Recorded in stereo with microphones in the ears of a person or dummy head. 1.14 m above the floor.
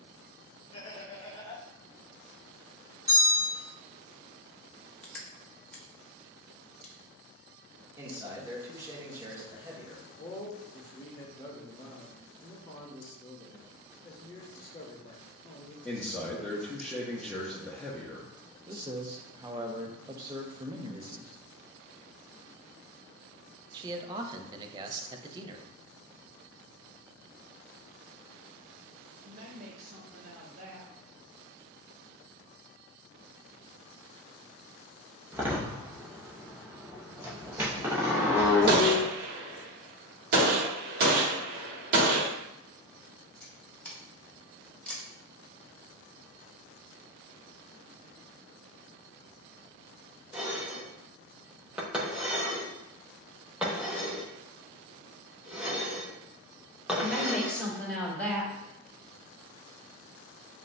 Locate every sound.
0.7 s laughter: 25° left (ahead or behind), 0.9 m
3.1 s a bell: 25° right (ahead or behind), 1.2 m
5.0 s crushing: 5° left (ahead or behind), 0.5 m
8.0 s a man speaking: 10° right (ahead or behind), 1.3 m
10.1 s a man speaking: 25° left (ahead or behind), 0.7 m
15.8 s a man speaking: 10° left (ahead or behind), 0.7 m
18.7 s a man speaking: 20° right (ahead or behind), 0.5 m
23.7 s a man speaking: 20° right (ahead or behind), 0.5 m
29.2 s a woman speaking: 30° right (ahead or behind), 1.3 m
35.3 s a door slam: 15° right (ahead or behind), 0.7 m
38.7 s a gunshot: 50° right (ahead or behind), 1.3 m
43.4 s a camera shutter: 5° left (ahead or behind), 0.6 m
50.3 s dishes clattering: centre (ahead or behind), 0.7 m
57.0 s a woman speaking: 10° left (ahead or behind), 1.8 m